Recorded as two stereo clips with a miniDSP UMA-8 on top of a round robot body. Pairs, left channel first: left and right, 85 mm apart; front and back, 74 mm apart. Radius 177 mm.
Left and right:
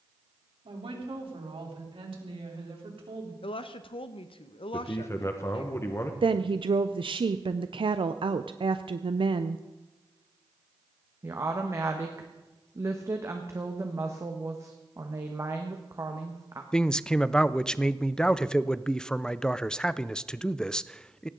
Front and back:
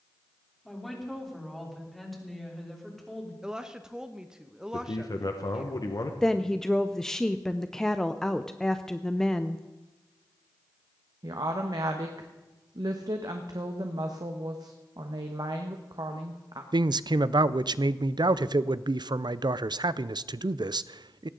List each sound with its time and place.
0.7 s a woman speaking: 90° right, 3.5 m
3.4 s a woman speaking: 100° left, 1.0 m
4.7 s a man speaking: 35° left, 1.4 m
6.2 s a woman speaking: 85° right, 0.6 m
11.2 s a woman speaking: 145° right, 1.1 m
16.7 s a man speaking: 170° left, 0.5 m